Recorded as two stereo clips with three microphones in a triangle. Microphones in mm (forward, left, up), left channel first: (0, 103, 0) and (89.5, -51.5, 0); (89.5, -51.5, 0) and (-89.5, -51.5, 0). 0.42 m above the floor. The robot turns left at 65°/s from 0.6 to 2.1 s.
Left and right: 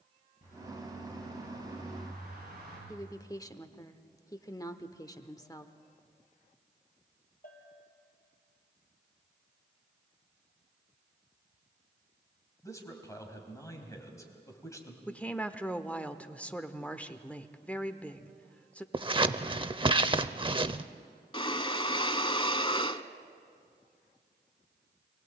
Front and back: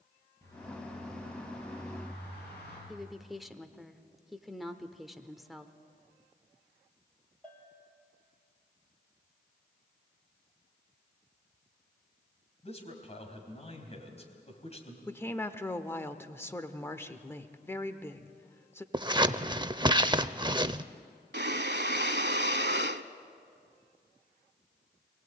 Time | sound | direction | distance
0.4 | a bird | 75° left | 9.5 m
2.9 | a woman speaking | 95° left | 0.9 m
7.4 | a bell | 80° left | 4 m
12.6 | a man speaking | 50° left | 3 m
15.1 | a woman speaking | 50° left | 0.8 m
18.9 | scissors | 115° right | 0.5 m
21.3 | breathing | straight behind | 0.6 m